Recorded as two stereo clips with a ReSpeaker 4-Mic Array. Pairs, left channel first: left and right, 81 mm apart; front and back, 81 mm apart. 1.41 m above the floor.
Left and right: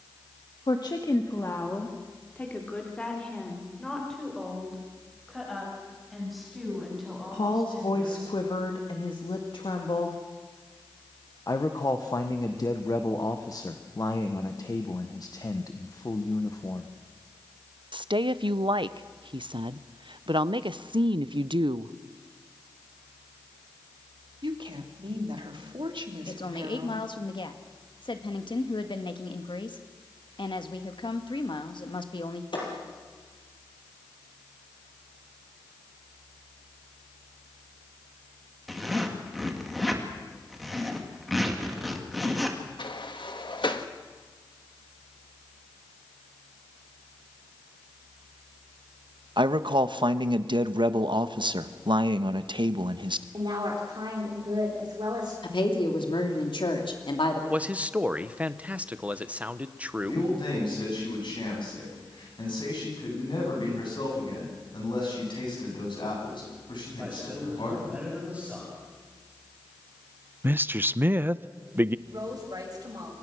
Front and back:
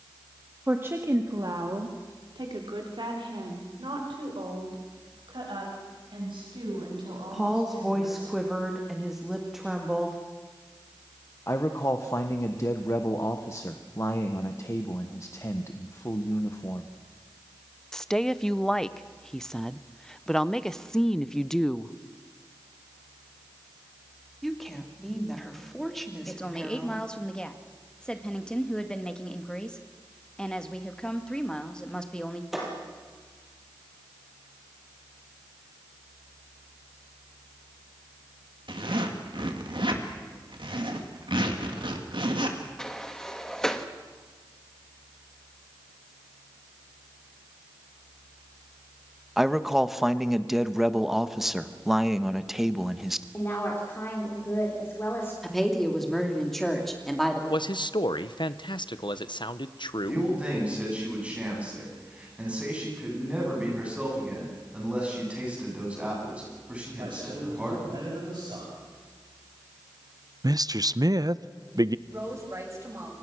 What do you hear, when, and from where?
0.7 s a woman speaking: 115° left, 1.6 m; by 8.2 s 175° right, 10 m
7.3 s a woman speaking: 95° left, 2.5 m
11.5 s a man speaking: 50° left, 1.4 m
17.9 s a woman speaking: 85° right, 0.8 m
24.4 s a woman speaking: 90° right, 3 m
26.3 s a woman speaking: 80° left, 1.8 m
32.5 s a thud: 95° left, 6 m
38.7 s a zipper: straight behind, 2.5 m
42.8 s a sliding door: 85° left, 1.5 m
49.4 s a man speaking: 95° right, 1.2 m
53.3 s a woman speaking: 60° right, 3.5 m
55.4 s a woman speaking: 85° left, 3 m
57.5 s a man speaking: 15° right, 1.0 m
60.1 s a man speaking: 105° left, 10 m
67.0 s a man speaking: 165° right, 9.5 m
70.4 s a man speaking: 150° right, 0.6 m
72.0 s a woman speaking: 125° right, 7 m